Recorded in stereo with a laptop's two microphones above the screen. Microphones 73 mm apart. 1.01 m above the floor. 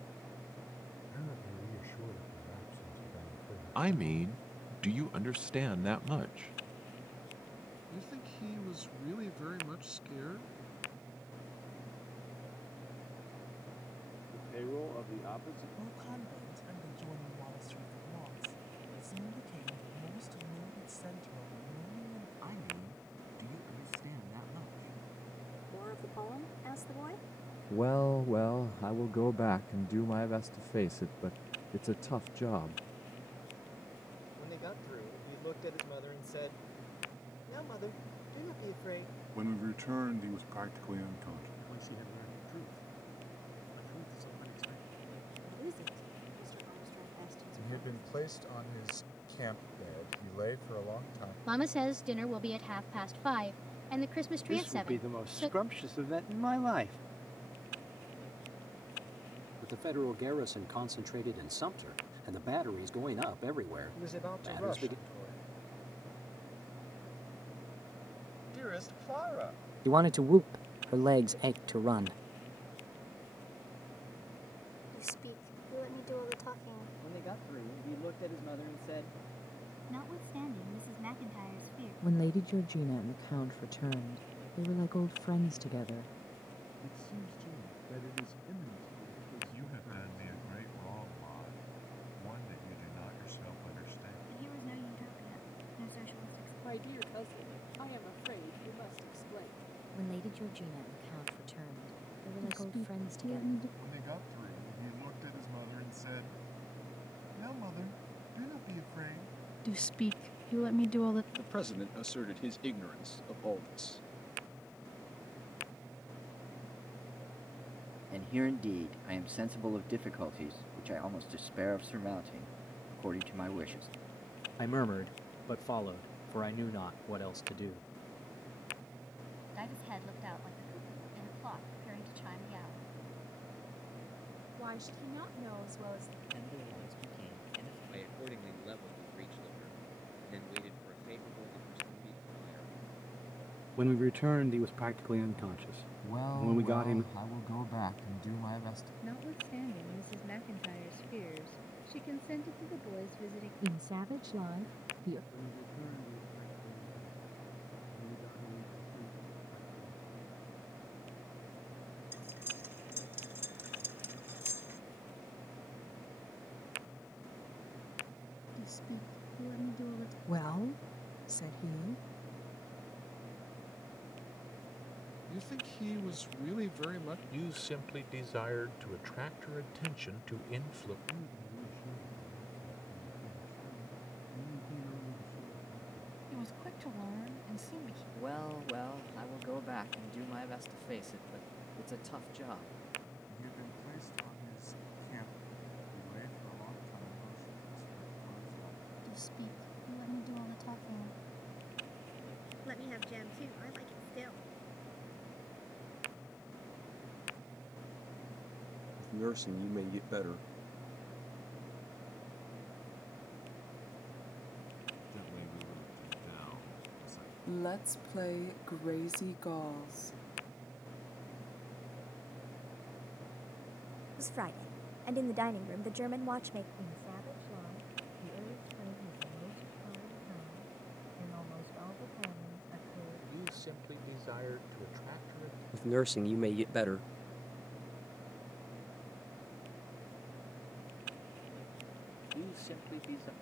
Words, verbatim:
I mean, do you understand that much? You think he was really very much scared? The payroll of the opposite? No convent under joining Wallace Street laws. It soon became the most noted center of learning and... I mean, do you understand that much? More of the poem? Asked the boy. Well, well, I will go back and do my best to face it, but it's a tough job. When they got through, he looked at his mother and said, "Now, Mother, do not be afraid." When we returned, he was practically unconscious. At least he had learned the truth. The truth is unexpected. What is it? Mister Armstrong asked him. He had been placed on his camp bed. He lay for a long time. Mama says dinner will be at half past five, and the Christmas tree this at seven. This will be the most so scrumptious event in my life. With the federal garrison concentrated in Sumter, and the batteries going up everywhere. He was about to rush. Dearest Clara. He wanted to whoop. Her legs ached to run. You speak. You let me do all the talking. When they got through, he looked at his mother and said, "Notwithstanding Missus McIntyre's fear." When Lady Georgina and the Count returned, they were like old friends together. It seems to me that it is imminent. You have done me a great wrong, Maud. One that you do not yourself understand. But here was no utopia, no socialistic. My dear cousin, I am afraid you must explain. When Lady Georgina and the Count returned, they were like old friends together. When they got through, he looked at his mother and said, "Now, Mother, do not be afraid." Do speak. You let me do all the... The President asserted his ignorance of all this. And here indeed I am sensible of difficulties which I almost despair of surmounting, according to my wishes. I murmured, but followed, for I knew not what else to do. Dinah's head looked out like the cuckoo in a clock preparing to chime the hour. Why should he not know as well as... And the lines became ineffective. I accordingly leveled with Rachel over, and then waited for a favorable opportunity to fire. When we returned, he was practically unconscious. Well, when we well, got him, I will go back and do my best. Notwithstanding Missus McIntyre's fears, she consented to the boys visiting in Savage Life. The Do speak. Let me do it. Well, said he. You think he was really very much... You simply desired to attract her attention to influence. He was quick to learn and soon became... Well, well, I will go back and do my best to face it, but it's a tough job. He had been placed on his camp. He lay for a long time. Do speak. You let me do all the talking. Let me have jam too. I like it still. Nursing, you may get better. Gently we looked down. Let's play Grazy Galls. It was Friday, and in the dining room, the German watchmaker in Savage Life, the early spring was the most trying time. In almost all the families occurred. You simply desired to attract her. With nursing, you may get better. You simply desire.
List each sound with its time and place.
1.1 s a man speaking: 40° left (ahead or behind)
3.8 s a man speaking: 15° right (ahead or behind)
7.9 s a man speaking: 15° right (ahead or behind)
14.3 s a man speaking: 25° left (ahead or behind)
15.8 s a woman speaking: 5° right (ahead or behind)
22.4 s a man speaking: 45° right (ahead or behind)
25.7 s a woman speaking: 45° left (ahead or behind)
27.7 s a man speaking: 40° left (ahead or behind)
34.4 s a man speaking: 70° left (ahead or behind)
39.4 s a man speaking: 45° right (ahead or behind)
41.6 s a man speaking: 60° left (ahead or behind)
45.4 s a woman speaking: 80° right
47.6 s a man speaking: 80° left
51.5 s a woman speaking: 15° right (ahead or behind)
54.5 s a man speaking: 10° right (ahead or behind)
59.6 s a man speaking: 70° right (ahead or behind)
64.0 s a man speaking: 10° left (ahead or behind)
68.5 s a woman speaking: 5° right (ahead or behind)
69.8 s a man speaking: 80° right
74.9 s a woman speaking: 45° left (ahead or behind)
77.0 s a man speaking: 70° left (ahead or behind)
79.9 s a woman speaking: 25° right (ahead or behind)
82.0 s a woman speaking: 65° left (ahead or behind)
86.8 s a man speaking: 10° left (ahead or behind)
89.4 s a man speaking: 35° left (ahead or behind)
94.3 s a woman speaking: 25° left (ahead or behind)
96.6 s a woman speaking: 65° left (ahead or behind)
99.9 s a woman speaking: centre (ahead or behind)
102.4 s a woman speaking: 70° left (ahead or behind)
103.8 s a man speaking: 55° right (ahead or behind)
109.7 s a woman speaking: 15° left (ahead or behind)
111.3 s a man speaking: 10° left (ahead or behind)
118.1 s a man speaking: 20° right (ahead or behind)
124.6 s a man speaking: 60° left (ahead or behind)
129.6 s a woman speaking: 20° right (ahead or behind)
134.6 s a woman speaking: 70° right (ahead or behind)
136.3 s a man speaking: centre (ahead or behind)
137.9 s a man speaking: 15° right (ahead or behind)
143.8 s a man speaking: 30° right (ahead or behind)
146.0 s a man speaking: 75° left (ahead or behind)
149.0 s a woman speaking: 15° left (ahead or behind)
153.6 s a woman speaking: 75° right (ahead or behind)
155.3 s a man speaking: 60° left (ahead or behind)
162.1 s cutlery clinking: 30° right (ahead or behind)
168.6 s a woman speaking: 55° left (ahead or behind)
170.3 s a woman speaking: 70° left (ahead or behind)
175.3 s a man speaking: 5° left (ahead or behind)
177.3 s a man speaking: 5° left (ahead or behind)
181.1 s a man speaking: 35° left (ahead or behind)
186.3 s a woman speaking: 5° right (ahead or behind)
188.2 s a man speaking: 5° left (ahead or behind)
193.3 s a man speaking: 45° left (ahead or behind)
199.1 s a woman speaking: 80° left
202.7 s a woman speaking: 5° left (ahead or behind)
209.0 s a man speaking: 65° right (ahead or behind)
215.1 s a man speaking: 40° left (ahead or behind)
217.5 s a woman speaking: 70° left (ahead or behind)
224.2 s a woman speaking: 40° right (ahead or behind)
226.8 s a woman speaking: 30° right (ahead or behind)
233.3 s a man speaking: 70° right (ahead or behind)
235.7 s a man speaking: centre (ahead or behind)
242.3 s a man speaking: 45° left (ahead or behind)